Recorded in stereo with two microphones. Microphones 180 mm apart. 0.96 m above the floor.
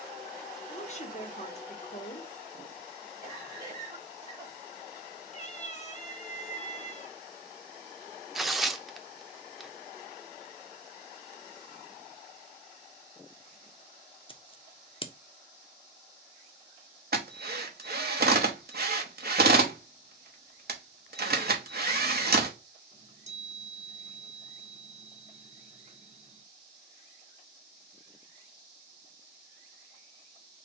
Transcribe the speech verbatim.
Why should their hearts be cold?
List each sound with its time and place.
0.7 s a woman speaking: 40° left (ahead or behind), 1.2 m
3.2 s a cough: 50° right (ahead or behind), 1.6 m
5.3 s a cat meowing: 40° left (ahead or behind), 0.8 m
8.3 s tearing paper: centre (ahead or behind), 0.6 m
14.3 s scissors: 30° left (ahead or behind), 0.6 m
17.1 s a drill: 60° right (ahead or behind), 1.0 m
22.9 s a chime: 40° right (ahead or behind), 1.1 m